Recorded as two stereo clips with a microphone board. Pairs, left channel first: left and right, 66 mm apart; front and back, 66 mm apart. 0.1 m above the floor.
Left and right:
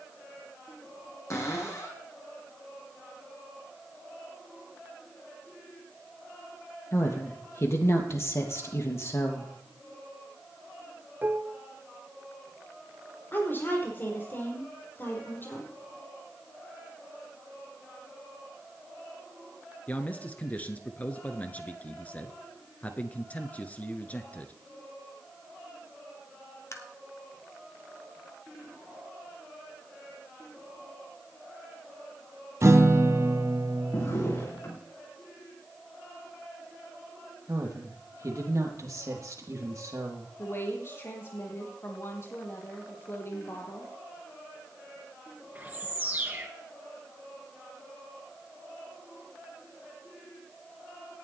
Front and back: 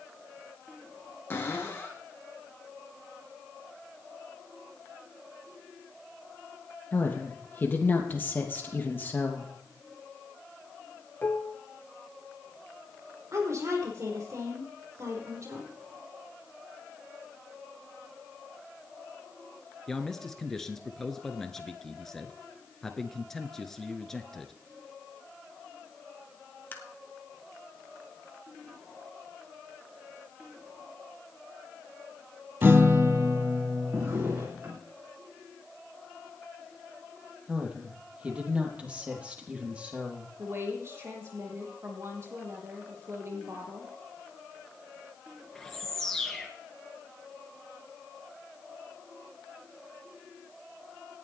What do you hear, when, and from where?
1.3 s a cupboard door: 55° left, 3 m
6.9 s a woman speaking: 55° left, 2.5 m
11.2 s dishes clattering: 45° right, 1.2 m
13.3 s a woman speaking: 145° left, 5 m
19.9 s a man speaking: 75° left, 1.1 m
26.7 s tapping: 60° left, 1.4 m
32.6 s a guitar: 125° right, 1.2 m
33.9 s a drawer: 130° left, 3.5 m
37.5 s a woman speaking: 110° right, 3 m
40.4 s a woman speaking: 135° left, 3 m
45.5 s a bird: 75° right, 1.7 m